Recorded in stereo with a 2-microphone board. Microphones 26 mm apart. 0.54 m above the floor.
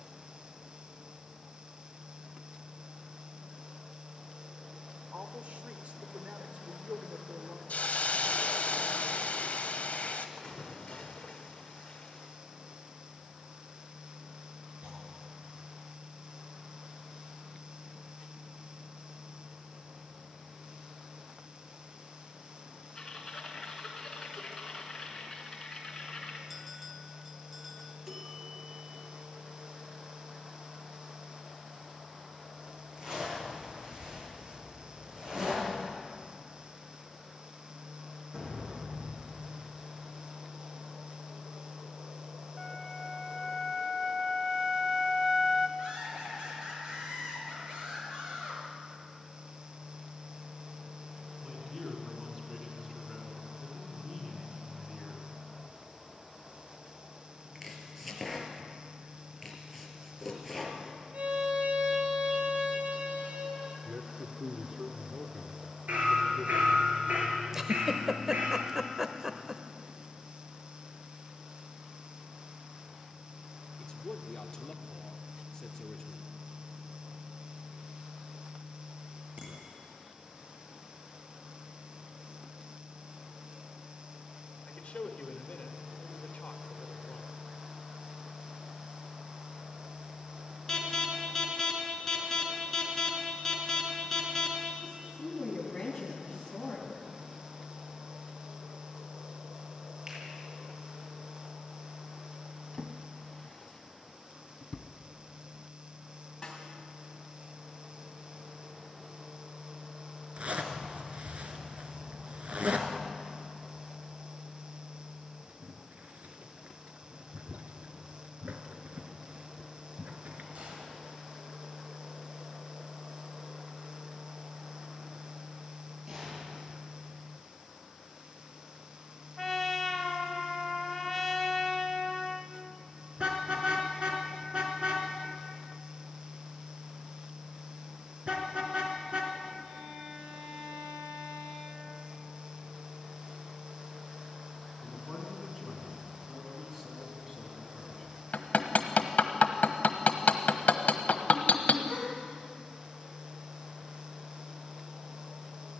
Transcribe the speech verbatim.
Awful shrieks, the fanatics were yielding up their lives. It's wood we ought to look for, said Sir Richmond. I can show it you in a minute. Only the chalk for little one. See where your branches are soaring.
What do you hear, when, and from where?
4.9 s a woman speaking: 60° right (ahead or behind), 1.5 m
7.7 s a hiss: 75° left (ahead or behind), 1.4 m
10.4 s a splash: 40° left (ahead or behind), 1.9 m
14.8 s a clunk: 75° right (ahead or behind), 8 m
22.9 s typing on a keyboard: 25° left (ahead or behind), 3 m
26.5 s a bell: 5° right (ahead or behind), 1.7 m
28.1 s a bell: 20° right (ahead or behind), 3.5 m
33.0 s a zipper: 30° right (ahead or behind), 8.5 m
38.3 s an explosion: 25° right (ahead or behind), 8 m
42.6 s a flute: 5° left (ahead or behind), 1.2 m
45.8 s laughter: 40° right (ahead or behind), 9.5 m
51.4 s a man speaking: 10° right (ahead or behind), 4.5 m
57.5 s chopping: centre (ahead or behind), 3 m
61.1 s a violin: 60° right (ahead or behind), 3 m
63.9 s a man speaking: 25° right (ahead or behind), 1.2 m
65.9 s hammering: 80° right, 6 m
67.5 s a giggle: 20° right (ahead or behind), 1.0 m
73.8 s a man speaking: 25° left (ahead or behind), 1.5 m
79.4 s a bicycle bell: 65° right (ahead or behind), 8.5 m
84.7 s a man speaking: 55° left (ahead or behind), 2.0 m
90.7 s an alarm: 10° left (ahead or behind), 5 m
94.8 s a woman speaking: 10° left (ahead or behind), 3.5 m
100.1 s a finger snap: 35° right (ahead or behind), 9 m
102.7 s a drawer: 25° left (ahead or behind), 1.1 m
106.4 s a snare drum: 20° left (ahead or behind), 4 m
110.4 s a zipper: 50° right (ahead or behind), 2 m
115.5 s boiling: 75° right (ahead or behind), 2.0 m
120.5 s a gunshot: 60° right (ahead or behind), 3.5 m
126.1 s a gunshot: 40° right (ahead or behind), 9.5 m
129.4 s a trumpet: 5° left (ahead or behind), 1.8 m
133.2 s a car horn: 40° right (ahead or behind), 3 m
139.6 s a violin: 80° right, 7 m
144.8 s a man speaking: 10° right (ahead or behind), 5.5 m
148.3 s hammering: 80° left, 1.3 m
151.9 s a gasp: 55° right (ahead or behind), 5.5 m